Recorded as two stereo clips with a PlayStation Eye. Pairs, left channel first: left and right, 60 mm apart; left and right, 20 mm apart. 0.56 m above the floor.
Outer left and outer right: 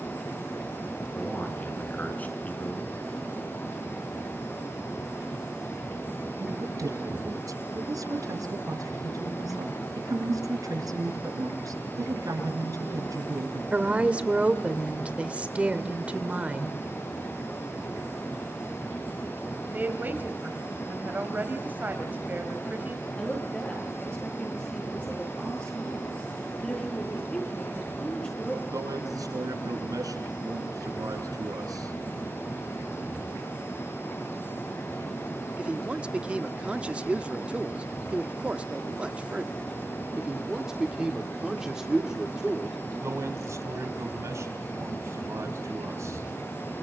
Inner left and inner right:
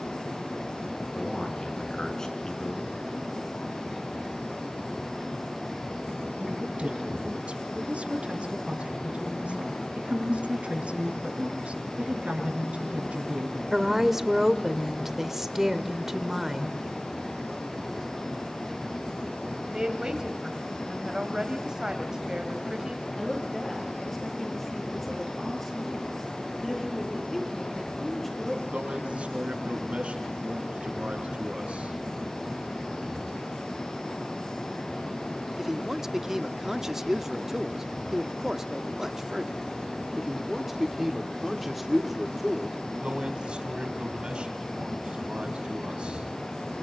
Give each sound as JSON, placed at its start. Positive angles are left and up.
{"t": 1.1, "sound": "a man speaking", "side_deg": 30, "distance_m": 5.5}
{"t": 6.4, "sound": "a woman speaking", "side_deg": -70, "distance_m": 5.5}
{"t": 7.7, "sound": "a woman speaking", "side_deg": -80, "distance_m": 7.0}
{"t": 13.7, "sound": "a woman speaking", "side_deg": -20, "distance_m": 1.9}
{"t": 19.7, "sound": "a woman speaking", "side_deg": -30, "distance_m": 3.0}
{"t": 23.2, "sound": "a woman speaking", "side_deg": 20, "distance_m": 9.0}
{"t": 28.7, "sound": "a man speaking", "side_deg": -80, "distance_m": 8.0}
{"t": 35.6, "sound": "a man speaking", "side_deg": -20, "distance_m": 0.7}
{"t": 40.2, "sound": "a man speaking", "side_deg": -10, "distance_m": 1.7}
{"t": 43.0, "sound": "a man speaking", "side_deg": -55, "distance_m": 4.0}